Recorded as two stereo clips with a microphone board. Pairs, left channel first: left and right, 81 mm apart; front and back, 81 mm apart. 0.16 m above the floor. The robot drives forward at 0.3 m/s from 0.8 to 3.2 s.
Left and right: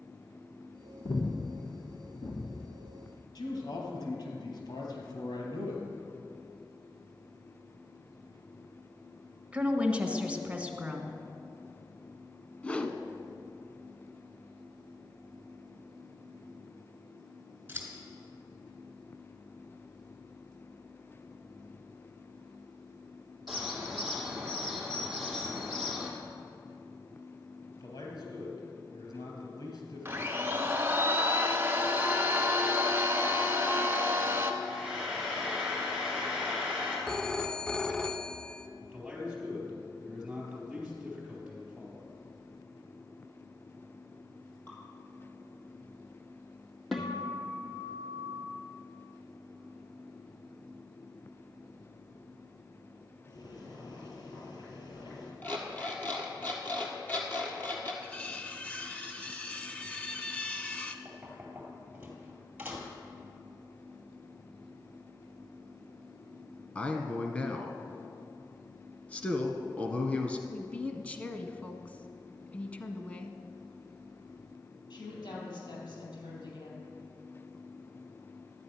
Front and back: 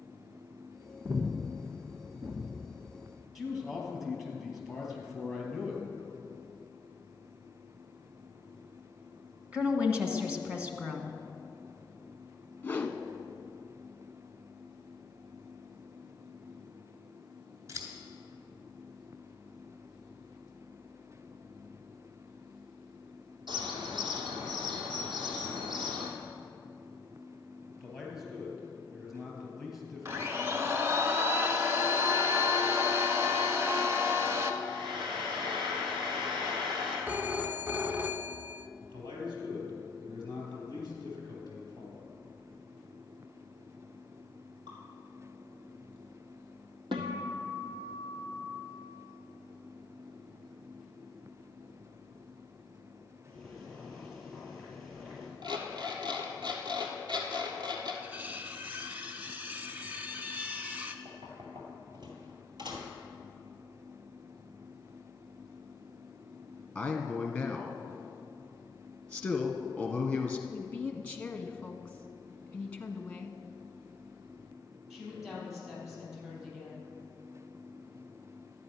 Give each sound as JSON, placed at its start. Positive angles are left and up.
{"t": 1.1, "sound": "breathing", "azimuth_deg": 115, "distance_m": 2.0}
{"t": 3.4, "sound": "a man speaking", "azimuth_deg": 90, "distance_m": 3.0}
{"t": 9.5, "sound": "a woman speaking", "azimuth_deg": -135, "distance_m": 1.2}
{"t": 12.6, "sound": "a whoosh", "azimuth_deg": 45, "distance_m": 1.0}
{"t": 17.7, "sound": "scissors", "azimuth_deg": -145, "distance_m": 2.0}
{"t": 23.5, "sound": "a bird", "azimuth_deg": 180, "distance_m": 2.5}
{"t": 27.7, "sound": "a man speaking", "azimuth_deg": 95, "distance_m": 2.5}
{"t": 30.1, "sound": "a blender", "azimuth_deg": -140, "distance_m": 1.2}
{"t": 34.6, "sound": "frying", "azimuth_deg": 180, "distance_m": 4.0}
{"t": 37.1, "sound": "a phone ringing", "azimuth_deg": 155, "distance_m": 0.6}
{"t": 38.8, "sound": "a man speaking", "azimuth_deg": -175, "distance_m": 4.0}
{"t": 44.7, "sound": "dripping", "azimuth_deg": 155, "distance_m": 3.5}
{"t": 46.9, "sound": "a guitar", "azimuth_deg": 180, "distance_m": 1.8}
{"t": 53.3, "sound": "boiling", "azimuth_deg": 85, "distance_m": 3.5}
{"t": 55.4, "sound": "an alarm clock", "azimuth_deg": 155, "distance_m": 1.6}
{"t": 58.0, "sound": "cutlery clinking", "azimuth_deg": 140, "distance_m": 0.7}
{"t": 61.0, "sound": "knocking", "azimuth_deg": -165, "distance_m": 2.5}
{"t": 66.8, "sound": "a man speaking", "azimuth_deg": 50, "distance_m": 1.3}
{"t": 70.5, "sound": "a woman speaking", "azimuth_deg": 55, "distance_m": 1.1}
{"t": 74.9, "sound": "a woman speaking", "azimuth_deg": 90, "distance_m": 4.0}